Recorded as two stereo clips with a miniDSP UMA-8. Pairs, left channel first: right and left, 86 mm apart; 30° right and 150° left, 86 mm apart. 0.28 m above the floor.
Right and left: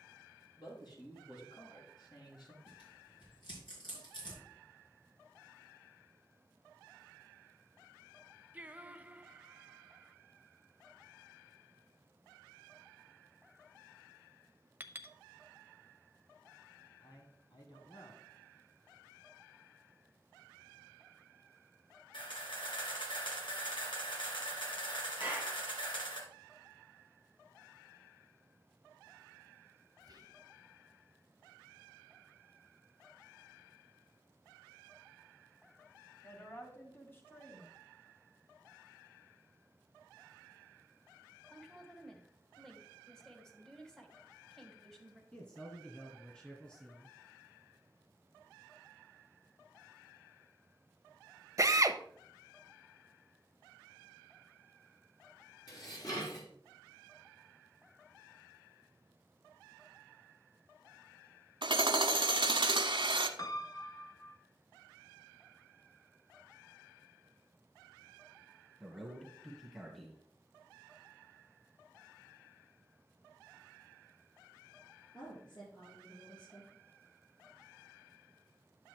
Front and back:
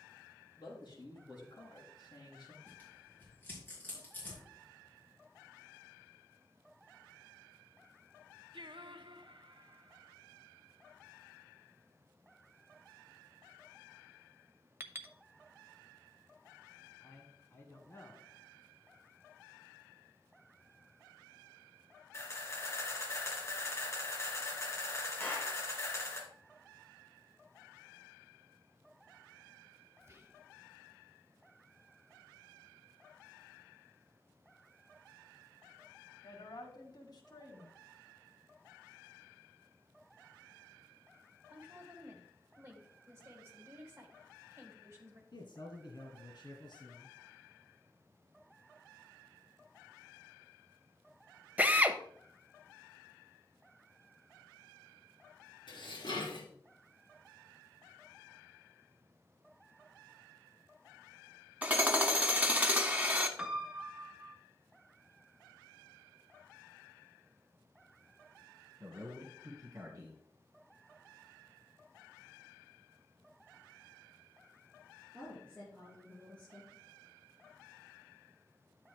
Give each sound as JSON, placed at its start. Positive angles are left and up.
{"t": 0.6, "sound": "a man speaking", "azimuth_deg": -60, "distance_m": 4.0}
{"t": 2.7, "sound": "tearing paper", "azimuth_deg": -100, "distance_m": 5.0}
{"t": 8.5, "sound": "singing", "azimuth_deg": 165, "distance_m": 0.6}
{"t": 14.8, "sound": "a clink", "azimuth_deg": 120, "distance_m": 0.7}
{"t": 17.0, "sound": "a man speaking", "azimuth_deg": -85, "distance_m": 2.0}
{"t": 22.1, "sound": "a camera shutter", "azimuth_deg": -85, "distance_m": 2.5}
{"t": 25.2, "sound": "a clap", "azimuth_deg": -95, "distance_m": 3.5}
{"t": 30.0, "sound": "whispering", "azimuth_deg": 100, "distance_m": 1.2}
{"t": 36.2, "sound": "a woman speaking", "azimuth_deg": -35, "distance_m": 2.0}
{"t": 41.5, "sound": "a woman speaking", "azimuth_deg": -170, "distance_m": 2.0}
{"t": 45.3, "sound": "a man speaking", "azimuth_deg": -20, "distance_m": 2.5}
{"t": 51.6, "sound": "a drill", "azimuth_deg": 85, "distance_m": 0.6}
{"t": 55.7, "sound": "dishes clattering", "azimuth_deg": -50, "distance_m": 3.0}
{"t": 61.6, "sound": "hammering", "azimuth_deg": 75, "distance_m": 0.9}
{"t": 63.4, "sound": "a piano", "azimuth_deg": -130, "distance_m": 0.9}
{"t": 68.8, "sound": "a man speaking", "azimuth_deg": -170, "distance_m": 2.0}
{"t": 75.1, "sound": "a woman speaking", "azimuth_deg": -110, "distance_m": 5.5}